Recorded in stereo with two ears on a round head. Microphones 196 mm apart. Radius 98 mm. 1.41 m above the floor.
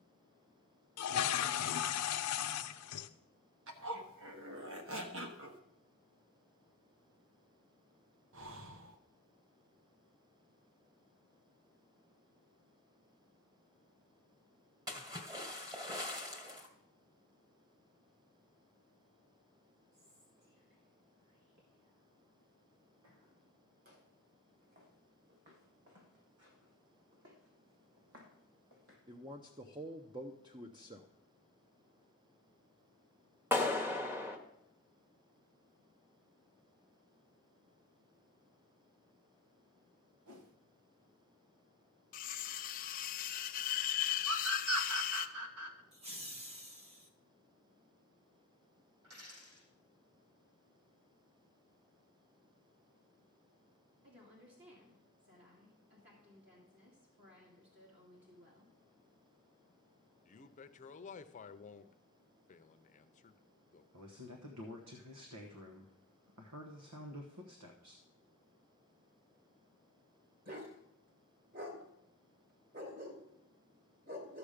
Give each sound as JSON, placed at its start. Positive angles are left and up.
{"t": 1.0, "sound": "a toilet flushing", "side_deg": 80, "distance_m": 0.7}
{"t": 3.7, "sound": "a zipper", "side_deg": -60, "distance_m": 1.3}
{"t": 8.3, "sound": "breathing", "side_deg": -60, "distance_m": 0.9}
{"t": 14.9, "sound": "a splash", "side_deg": -20, "distance_m": 2.0}
{"t": 19.9, "sound": "whispering", "side_deg": -85, "distance_m": 3.0}
{"t": 23.9, "sound": "footsteps", "side_deg": -50, "distance_m": 8.0}
{"t": 29.1, "sound": "a man speaking", "side_deg": -20, "distance_m": 0.8}
{"t": 33.5, "sound": "a clap", "side_deg": -10, "distance_m": 1.2}
{"t": 40.3, "sound": "a whoosh", "side_deg": -75, "distance_m": 1.1}
{"t": 42.1, "sound": "cutlery clinking", "side_deg": 40, "distance_m": 0.6}
{"t": 44.3, "sound": "a scream", "side_deg": -80, "distance_m": 2.0}
{"t": 45.9, "sound": "laughter", "side_deg": -30, "distance_m": 1.6}
{"t": 49.0, "sound": "a dropped coin", "side_deg": -80, "distance_m": 6.5}
{"t": 54.0, "sound": "a woman speaking", "side_deg": -50, "distance_m": 2.5}
{"t": 60.2, "sound": "a man speaking", "side_deg": 35, "distance_m": 0.7}
{"t": 63.9, "sound": "a man speaking", "side_deg": -85, "distance_m": 1.2}
{"t": 70.5, "sound": "a dog barking", "side_deg": -45, "distance_m": 2.5}